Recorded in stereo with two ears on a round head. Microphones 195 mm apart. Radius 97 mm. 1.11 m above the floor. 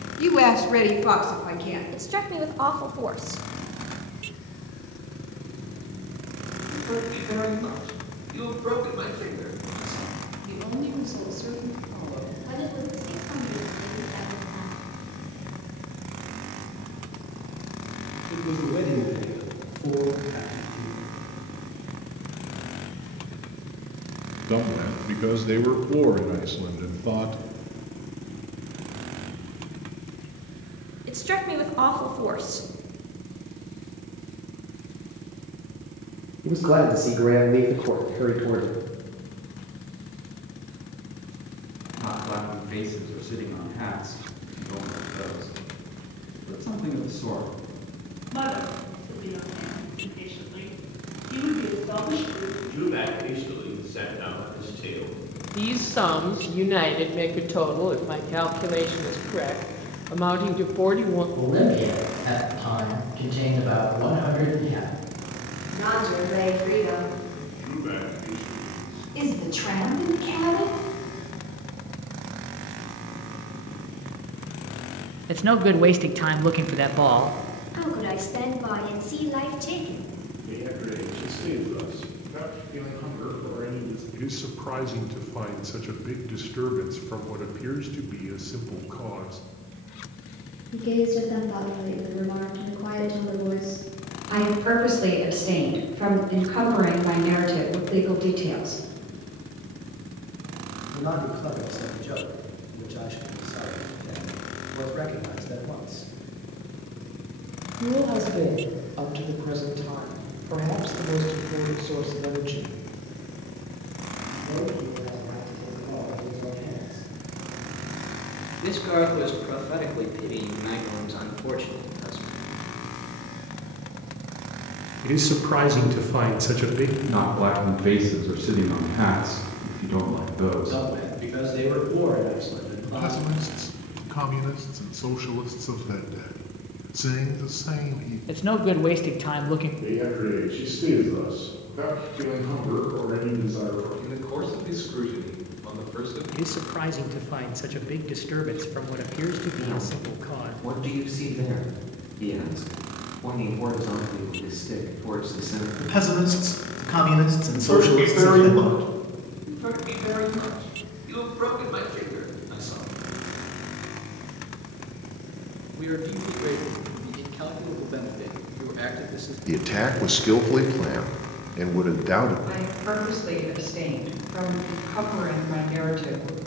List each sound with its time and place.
0.2 s a woman speaking: 70° left (ahead or behind), 0.7 m; by 1.8 s 45° left (ahead or behind), 1.6 m
1.9 s a woman speaking: 15° right (ahead or behind), 0.6 m
6.7 s a man speaking: 25° right (ahead or behind), 2.5 m
10.4 s a woman speaking: 65° right (ahead or behind), 2.0 m
12.5 s a woman speaking: 85° right, 4.5 m
18.3 s a man speaking: 50° left (ahead or behind), 2.5 m
24.5 s a man speaking: 45° right (ahead or behind), 0.8 m
31.1 s a woman speaking: 50° right (ahead or behind), 1.0 m
36.5 s a man speaking: 40° right (ahead or behind), 0.9 m
42.0 s a man speaking: 55° left (ahead or behind), 3 m
48.3 s a woman speaking: 25° left (ahead or behind), 3.5 m
52.6 s a man speaking: 40° left (ahead or behind), 4 m
55.5 s a woman speaking: 10° left (ahead or behind), 0.9 m
61.4 s a man speaking: 80° right, 3.5 m
65.7 s a woman speaking: 55° right (ahead or behind), 3.5 m
67.5 s a man speaking: 40° left (ahead or behind), 3.5 m
69.2 s a woman speaking: 20° left (ahead or behind), 3.5 m
75.3 s a man speaking: 55° right (ahead or behind), 0.5 m
77.7 s a woman speaking: 60° left (ahead or behind), 1.4 m
80.5 s a man speaking: 30° right (ahead or behind), 4.5 m
84.1 s a man speaking: centre (ahead or behind), 1.0 m
90.7 s a woman speaking: 40° left (ahead or behind), 1.4 m
94.3 s a woman speaking: 25° right (ahead or behind), 4 m
100.9 s a man speaking: 65° left (ahead or behind), 2.5 m
107.8 s a woman speaking: 30° right (ahead or behind), 1.7 m
114.4 s a man speaking: 85° right, 3 m
118.6 s a man speaking: 45° left (ahead or behind), 1.5 m
125.0 s a man speaking: 50° right (ahead or behind), 1.1 m
127.1 s a man speaking: 60° right (ahead or behind), 1.1 m
130.7 s a man speaking: 70° right (ahead or behind), 3.5 m
132.8 s a man speaking: 90° left, 0.6 m
138.3 s a man speaking: 20° left (ahead or behind), 0.7 m
139.8 s a man speaking: 25° right (ahead or behind), 2 m
144.0 s a man speaking: 10° left (ahead or behind), 3.5 m
146.3 s a man speaking: 40° left (ahead or behind), 0.9 m
149.6 s a man speaking: 5° left (ahead or behind), 2 m
155.8 s a man speaking: 40° left (ahead or behind), 1.4 m
157.5 s a man speaking: centre (ahead or behind), 4 m
159.5 s a man speaking: 75° right (ahead or behind), 3.5 m
165.8 s a man speaking: 60° right (ahead or behind), 1.2 m
169.5 s a man speaking: centre (ahead or behind), 1.0 m
172.5 s a woman speaking: 5° right (ahead or behind), 4.5 m